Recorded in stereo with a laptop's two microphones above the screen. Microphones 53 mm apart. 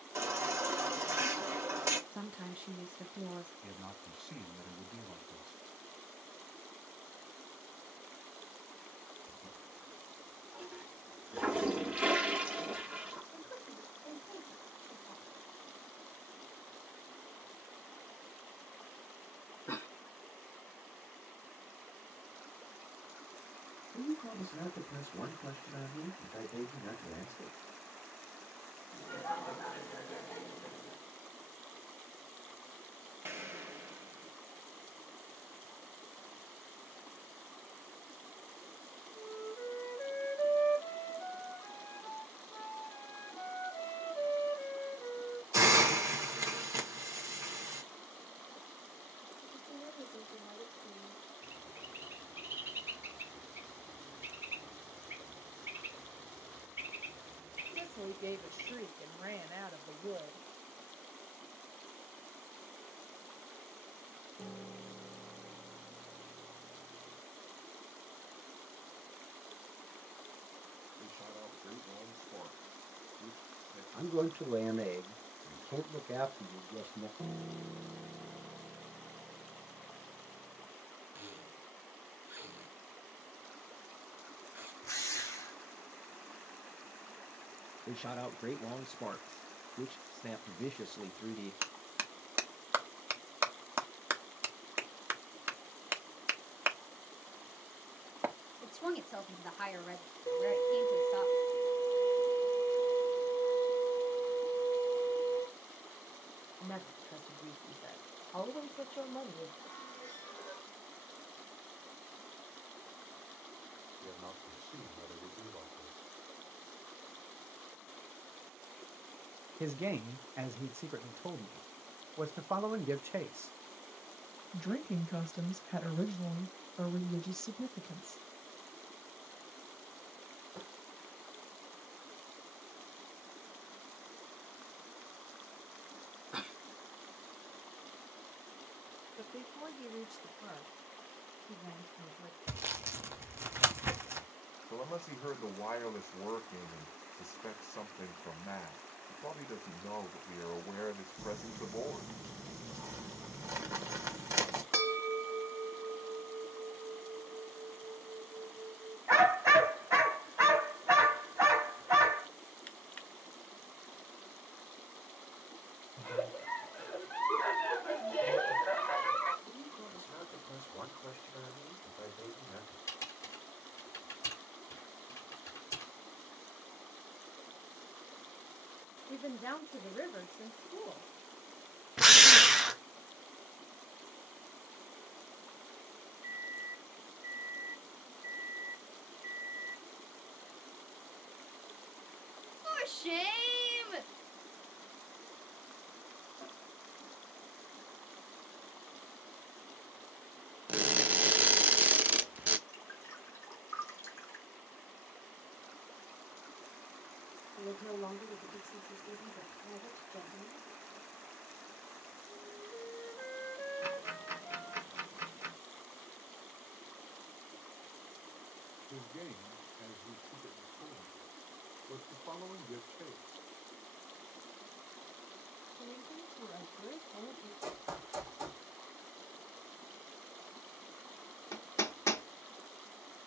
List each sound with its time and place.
0.1 s a baby crying: 60° right (ahead or behind), 1.6 m
2.1 s a woman speaking: 25° right (ahead or behind), 0.9 m
3.6 s a man speaking: 10° right (ahead or behind), 1.2 m
9.3 s a toilet flushing: 25° right (ahead or behind), 1.2 m
13.3 s a woman speaking: 65° left (ahead or behind), 4.5 m
19.7 s a cough: 55° left (ahead or behind), 1.5 m
23.9 s a man speaking: 55° left (ahead or behind), 2 m
28.9 s laughter: 45° left (ahead or behind), 2 m
33.2 s an explosion: 55° right (ahead or behind), 1.2 m
39.1 s a flute: 55° left (ahead or behind), 3 m
45.5 s a hiss: 80° right, 1.7 m
49.4 s a woman speaking: 75° left (ahead or behind), 4 m
51.4 s a bird: 50° right (ahead or behind), 1.8 m
57.8 s a woman speaking: 70° right (ahead or behind), 0.8 m
64.4 s a piano: 35° left (ahead or behind), 1.0 m
71.0 s a man speaking: 75° right (ahead or behind), 1.1 m
73.9 s a man speaking: 35° right (ahead or behind), 1.0 m
77.2 s a piano: 45° right (ahead or behind), 1.0 m
81.2 s a squeak: 50° right (ahead or behind), 2 m
84.8 s a drill: 80° left, 2.5 m
87.9 s a man speaking: 10° left (ahead or behind), 0.6 m
91.6 s a clap: 45° right (ahead or behind), 1.1 m
98.6 s a woman speaking: 10° left (ahead or behind), 1.0 m
100.3 s a violin: 75° left (ahead or behind), 4 m
106.6 s a woman speaking: 25° left (ahead or behind), 1.2 m
109.6 s a squeak: 35° left (ahead or behind), 2.5 m
114.0 s a man speaking: 80° right, 2 m
119.6 s a man speaking: 55° right (ahead or behind), 0.7 m
124.5 s a woman speaking: 10° left (ahead or behind), 1.2 m
130.6 s a snare drum: 65° right (ahead or behind), 2 m
136.3 s a cough: 15° right (ahead or behind), 0.6 m
139.2 s a woman speaking: centre (ahead or behind), 1.1 m
142.5 s sawing: 50° right (ahead or behind), 0.5 m
144.7 s a man speaking: 60° left (ahead or behind), 1.2 m
151.2 s crumpling: 75° right (ahead or behind), 1.6 m
154.7 s a bell: 60° right (ahead or behind), 1.8 m
159.1 s a dog barking: 65° right (ahead or behind), 1.8 m
162.7 s crushing: 25° left (ahead or behind), 0.8 m
166.0 s a giggle: 30° left (ahead or behind), 0.7 m
169.5 s a man speaking: 45° left (ahead or behind), 3 m
172.9 s typing on a keyboard: 75° left (ahead or behind), 4 m
179.1 s a woman speaking: 45° left (ahead or behind), 1.0 m
182.0 s a drill: 10° right (ahead or behind), 0.5 m
186.2 s a microwave: 60° right (ahead or behind), 0.8 m
192.6 s a shout: 10° right (ahead or behind), 1.0 m
196.4 s a snare drum: 70° left (ahead or behind), 2 m
200.7 s crushing: 30° right (ahead or behind), 0.5 m
202.7 s dripping: 55° left (ahead or behind), 3.5 m
207.6 s a woman speaking: 45° left (ahead or behind), 4 m
212.3 s a flute: 45° left (ahead or behind), 1.9 m
213.8 s ticking: 55° right (ahead or behind), 1.1 m
218.9 s a man speaking: 40° right (ahead or behind), 2.5 m
225.8 s a woman speaking: 50° left (ahead or behind), 1.1 m
227.6 s running footsteps: 65° right (ahead or behind), 2.5 m
231.5 s hammering: 60° left (ahead or behind), 0.9 m